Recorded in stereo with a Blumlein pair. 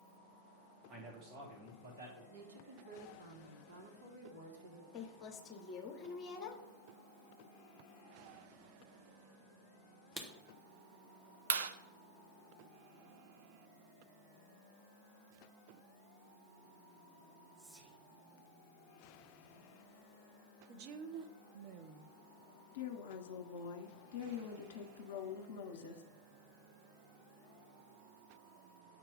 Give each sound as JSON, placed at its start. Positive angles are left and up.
{"t": 0.9, "sound": "a man speaking", "azimuth_deg": -25, "distance_m": 1.5}
{"t": 2.3, "sound": "a woman speaking", "azimuth_deg": -60, "distance_m": 1.5}
{"t": 4.9, "sound": "a woman speaking", "azimuth_deg": 30, "distance_m": 1.3}
{"t": 10.2, "sound": "writing", "azimuth_deg": -20, "distance_m": 1.2}
{"t": 11.5, "sound": "a clap", "azimuth_deg": -60, "distance_m": 0.6}
{"t": 17.6, "sound": "whispering", "azimuth_deg": -20, "distance_m": 2.5}
{"t": 20.7, "sound": "a woman speaking", "azimuth_deg": -40, "distance_m": 0.7}
{"t": 22.7, "sound": "a woman speaking", "azimuth_deg": 55, "distance_m": 1.4}